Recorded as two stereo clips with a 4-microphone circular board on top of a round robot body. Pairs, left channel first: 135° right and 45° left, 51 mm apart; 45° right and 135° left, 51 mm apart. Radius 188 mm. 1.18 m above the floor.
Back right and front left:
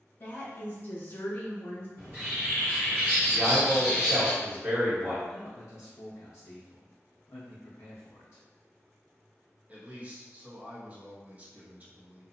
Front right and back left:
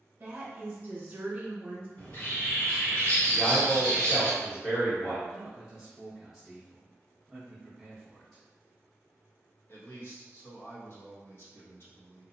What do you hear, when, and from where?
0.2 s a woman speaking: 165° right, 0.9 m
2.0 s a bird: 10° right, 1.5 m
3.3 s a man speaking: 5° left, 1.5 m
5.3 s a man speaking: 140° right, 0.5 m
9.7 s a man speaking: 10° right, 1.1 m